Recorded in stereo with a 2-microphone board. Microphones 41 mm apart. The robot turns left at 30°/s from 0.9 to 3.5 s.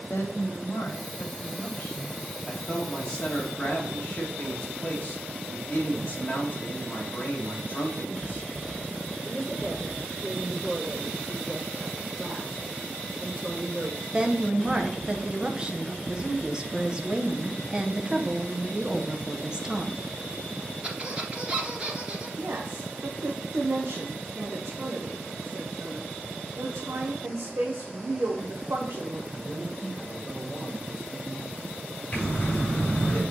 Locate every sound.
0.1 s a woman speaking: 80° left, 1.3 m; by 2.3 s 40° left, 1.3 m
2.5 s a man speaking: 175° left, 1.7 m; by 8.5 s 145° left, 1.7 m
9.2 s a woman speaking: 10° left (ahead or behind), 3.5 m
14.1 s a woman speaking: 20° right (ahead or behind), 1.0 m
20.8 s a squeak: 25° right (ahead or behind), 1.5 m
22.4 s a woman speaking: 70° right (ahead or behind), 0.7 m
29.3 s a man speaking: 5° left (ahead or behind), 1.9 m
32.1 s breathing: 40° left (ahead or behind), 3.5 m